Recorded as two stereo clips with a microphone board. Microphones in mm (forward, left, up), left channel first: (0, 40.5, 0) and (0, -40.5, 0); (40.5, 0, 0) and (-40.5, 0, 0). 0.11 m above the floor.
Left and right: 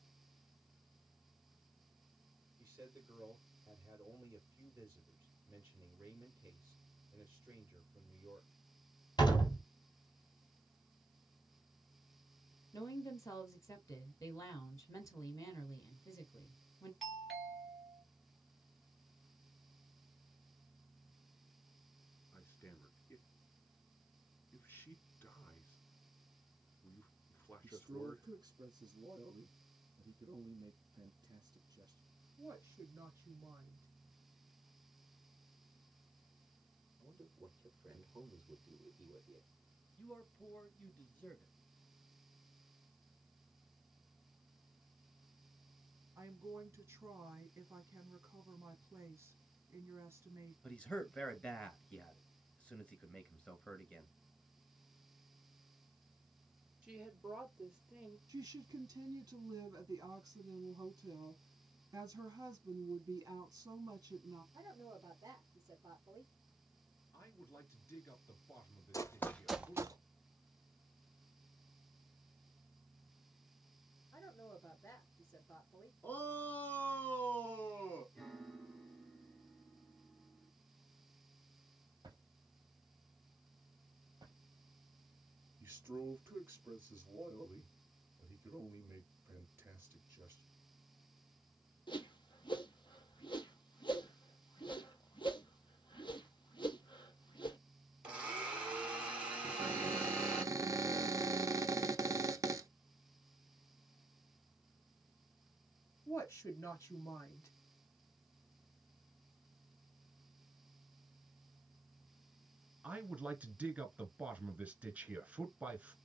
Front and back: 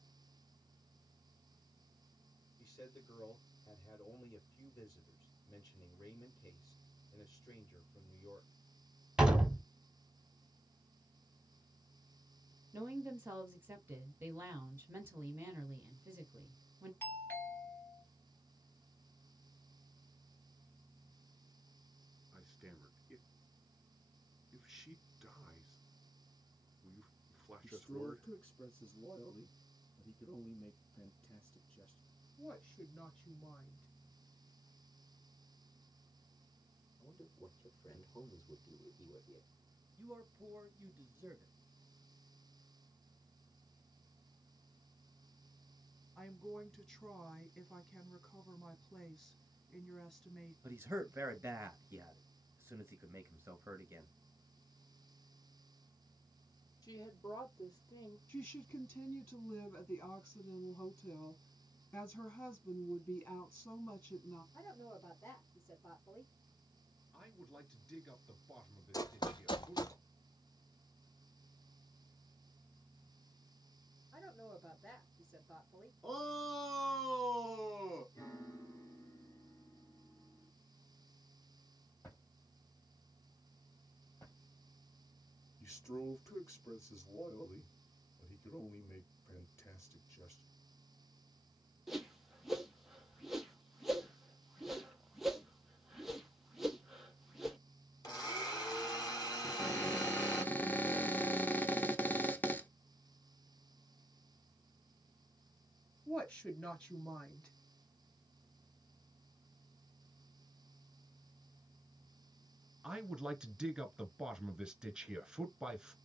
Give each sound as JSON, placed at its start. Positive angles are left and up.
{"t": 2.6, "sound": "a man speaking", "azimuth_deg": -35, "distance_m": 2.5}
{"t": 9.2, "sound": "a door slam", "azimuth_deg": 100, "distance_m": 1.8}
{"t": 12.7, "sound": "a woman speaking", "azimuth_deg": 125, "distance_m": 1.7}
{"t": 17.0, "sound": "a doorbell", "azimuth_deg": 0, "distance_m": 2.0}
{"t": 22.3, "sound": "a man speaking", "azimuth_deg": 100, "distance_m": 1.2}
{"t": 27.6, "sound": "a man speaking", "azimuth_deg": -60, "distance_m": 2.0}
{"t": 32.4, "sound": "a woman speaking", "azimuth_deg": -65, "distance_m": 1.3}
{"t": 37.0, "sound": "a man speaking", "azimuth_deg": -25, "distance_m": 2.5}
{"t": 40.0, "sound": "a man speaking", "azimuth_deg": 145, "distance_m": 1.4}
{"t": 46.1, "sound": "a woman speaking", "azimuth_deg": -80, "distance_m": 1.4}
{"t": 50.6, "sound": "a man speaking", "azimuth_deg": 155, "distance_m": 1.3}
{"t": 56.8, "sound": "a woman speaking", "azimuth_deg": -15, "distance_m": 1.7}
{"t": 58.3, "sound": "a woman speaking", "azimuth_deg": -55, "distance_m": 2.5}
{"t": 64.5, "sound": "a woman speaking", "azimuth_deg": -55, "distance_m": 2.5}
{"t": 67.1, "sound": "a man speaking", "azimuth_deg": 75, "distance_m": 2.0}
{"t": 68.9, "sound": "running footsteps", "azimuth_deg": 40, "distance_m": 0.9}
{"t": 74.1, "sound": "a woman speaking", "azimuth_deg": 70, "distance_m": 1.7}
{"t": 76.0, "sound": "a shout", "azimuth_deg": 85, "distance_m": 1.1}
{"t": 78.2, "sound": "a piano", "azimuth_deg": 15, "distance_m": 1.8}
{"t": 82.0, "sound": "a drawer", "azimuth_deg": -60, "distance_m": 1.3}
{"t": 85.6, "sound": "a man speaking", "azimuth_deg": -35, "distance_m": 2.0}
{"t": 91.9, "sound": "a whoosh", "azimuth_deg": 95, "distance_m": 0.7}
{"t": 98.0, "sound": "a blender", "azimuth_deg": -20, "distance_m": 2.5}
{"t": 99.4, "sound": "a cupboard door", "azimuth_deg": -60, "distance_m": 0.7}
{"t": 106.1, "sound": "a woman speaking", "azimuth_deg": 70, "distance_m": 1.8}
{"t": 112.8, "sound": "a man speaking", "azimuth_deg": -120, "distance_m": 1.1}